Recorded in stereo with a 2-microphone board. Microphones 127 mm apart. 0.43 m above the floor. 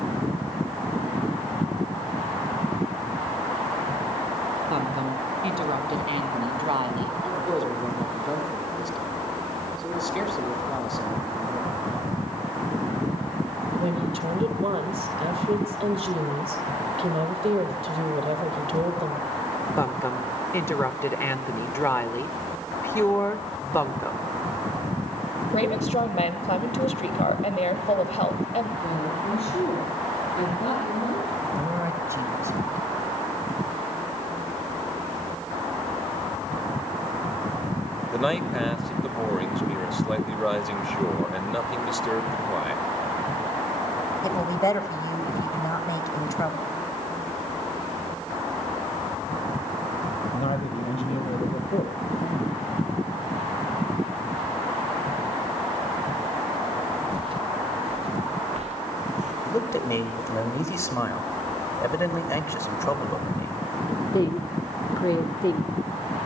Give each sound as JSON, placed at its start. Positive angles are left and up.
{"t": 4.7, "sound": "a woman speaking", "side_deg": -50, "distance_m": 5.0}
{"t": 7.2, "sound": "a man speaking", "side_deg": 0, "distance_m": 4.0}
{"t": 13.8, "sound": "a woman speaking", "side_deg": -50, "distance_m": 1.8}
{"t": 19.8, "sound": "a woman speaking", "side_deg": 20, "distance_m": 1.3}
{"t": 25.5, "sound": "a woman speaking", "side_deg": 55, "distance_m": 2.5}
{"t": 28.8, "sound": "a woman speaking", "side_deg": 50, "distance_m": 7.0}
{"t": 31.6, "sound": "a man speaking", "side_deg": -20, "distance_m": 2.0}
{"t": 38.1, "sound": "a man speaking", "side_deg": 0, "distance_m": 1.7}
{"t": 44.2, "sound": "a woman speaking", "side_deg": 25, "distance_m": 2.0}
{"t": 50.3, "sound": "a man speaking", "side_deg": 55, "distance_m": 1.6}
{"t": 57.1, "sound": "footsteps", "side_deg": -40, "distance_m": 5.0}
{"t": 59.5, "sound": "a man speaking", "side_deg": 20, "distance_m": 2.0}
{"t": 64.1, "sound": "a woman speaking", "side_deg": 30, "distance_m": 1.3}